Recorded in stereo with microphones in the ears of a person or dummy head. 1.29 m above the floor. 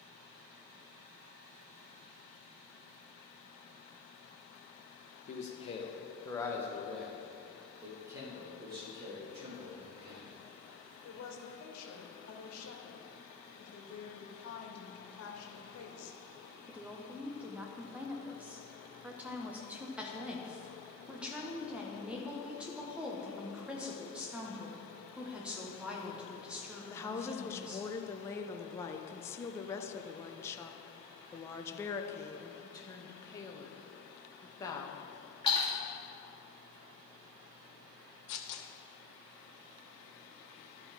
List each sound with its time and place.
5.3 s a man speaking: 40° left (ahead or behind), 1.2 m; by 10.3 s 35° right (ahead or behind), 2.5 m
11.0 s a woman speaking: 90° left, 1.5 m
16.7 s a woman speaking: 10° right (ahead or behind), 0.8 m
20.0 s a woman speaking: 10° right (ahead or behind), 1.1 m
26.9 s a woman speaking: 20° left (ahead or behind), 0.6 m
32.6 s a woman speaking: 15° left (ahead or behind), 1.0 m
35.4 s a splash: 25° left (ahead or behind), 2.5 m
38.3 s tearing paper: 60° left (ahead or behind), 1.0 m